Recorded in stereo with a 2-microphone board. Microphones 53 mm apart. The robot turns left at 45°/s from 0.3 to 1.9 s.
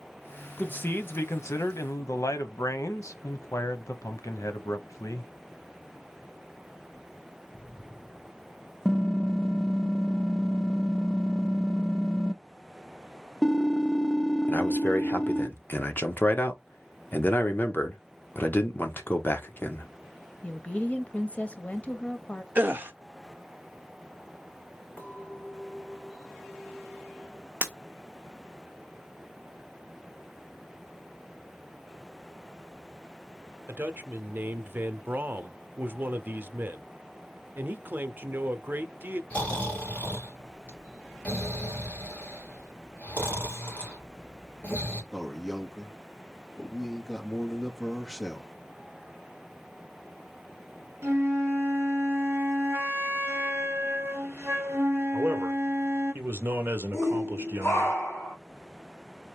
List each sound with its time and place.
0.6 s a man speaking: 155° left, 0.9 m; by 5.3 s 95° left, 0.9 m
7.5 s an explosion: 15° right (ahead or behind), 0.7 m
8.8 s typing on a keyboard: 10° left (ahead or behind), 0.8 m
14.5 s a man speaking: 35° left (ahead or behind), 1.1 m
20.4 s a woman speaking: 25° left (ahead or behind), 0.6 m
22.6 s a gasp: 35° right (ahead or behind), 0.6 m
25.0 s a clink: 30° left (ahead or behind), 3.5 m
27.6 s breaking glass: 30° right (ahead or behind), 1.2 m
33.7 s a man speaking: 35° right (ahead or behind), 0.6 m
39.3 s snoring: 25° left (ahead or behind), 3 m
45.1 s a man speaking: 5° right (ahead or behind), 1.6 m
51.0 s a flute: 55° right (ahead or behind), 1.7 m
55.1 s a man speaking: 50° right (ahead or behind), 1.2 m
56.9 s a shout: 55° left (ahead or behind), 3 m